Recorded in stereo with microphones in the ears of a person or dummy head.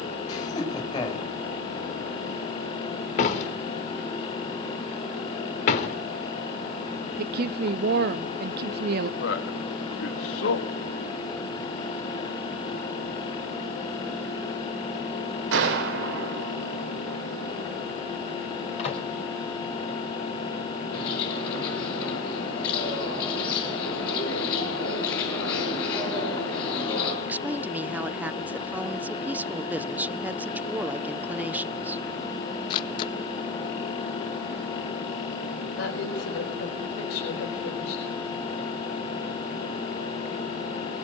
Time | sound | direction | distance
0.3 | laughter | 40° left (ahead or behind) | 5 m
3.2 | a door slam | 65° left (ahead or behind) | 3 m
7.2 | a woman speaking | 50° right (ahead or behind) | 0.6 m
9.2 | a man speaking | 65° left (ahead or behind) | 2.5 m
15.5 | a gunshot | 75° right (ahead or behind) | 2.5 m
18.8 | a microwave | 35° left (ahead or behind) | 4 m
20.9 | a bird | 30° left (ahead or behind) | 9.5 m
27.2 | a woman speaking | 5° right (ahead or behind) | 0.7 m
32.7 | a camera shutter | 45° left (ahead or behind) | 1.6 m
35.8 | a woman speaking | 75° left (ahead or behind) | 4.5 m